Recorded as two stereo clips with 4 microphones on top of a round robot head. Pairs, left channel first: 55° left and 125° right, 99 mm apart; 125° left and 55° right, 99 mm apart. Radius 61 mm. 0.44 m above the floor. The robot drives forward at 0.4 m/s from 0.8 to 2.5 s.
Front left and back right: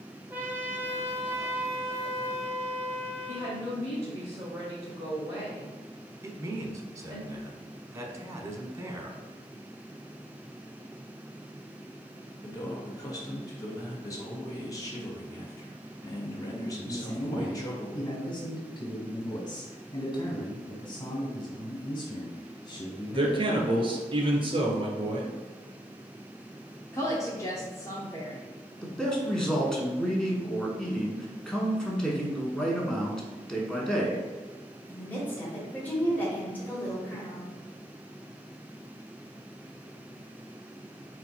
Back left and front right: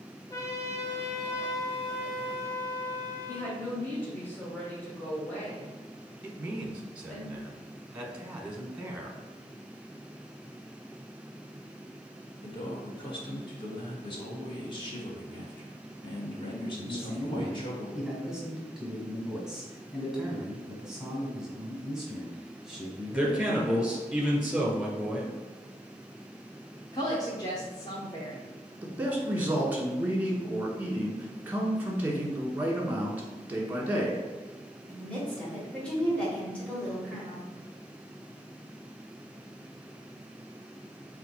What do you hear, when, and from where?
0.3 s a trumpet: 170° left, 0.9 m; by 3.5 s 175° left, 1.4 m
3.3 s a woman speaking: 175° right, 1.4 m
6.2 s a man speaking: 120° right, 0.9 m
12.4 s a man speaking: 100° left, 1.6 m
16.9 s a man speaking: 30° left, 1.6 m
23.1 s a man speaking: 140° right, 1.4 m
26.9 s a woman speaking: 100° left, 0.9 m
28.8 s a man speaking: 10° right, 1.2 m
34.9 s a woman speaking: 70° left, 1.2 m